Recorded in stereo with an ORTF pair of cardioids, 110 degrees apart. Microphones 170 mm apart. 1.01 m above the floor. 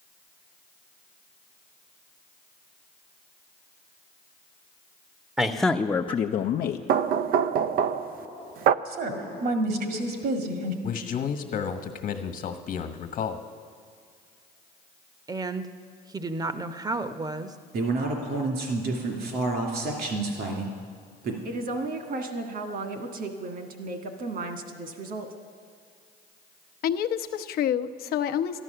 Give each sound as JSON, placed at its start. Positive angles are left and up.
{"t": 5.4, "sound": "a man speaking", "azimuth_deg": -5, "distance_m": 0.8}
{"t": 6.9, "sound": "knocking", "azimuth_deg": -65, "distance_m": 0.5}
{"t": 8.8, "sound": "a woman speaking", "azimuth_deg": -65, "distance_m": 2.0}
{"t": 10.8, "sound": "a man speaking", "azimuth_deg": 55, "distance_m": 1.5}
{"t": 15.3, "sound": "a woman speaking", "azimuth_deg": -20, "distance_m": 0.9}
{"t": 17.7, "sound": "a man speaking", "azimuth_deg": -70, "distance_m": 3.0}
{"t": 21.4, "sound": "a woman speaking", "azimuth_deg": -55, "distance_m": 1.8}
{"t": 26.8, "sound": "a woman speaking", "azimuth_deg": 65, "distance_m": 0.8}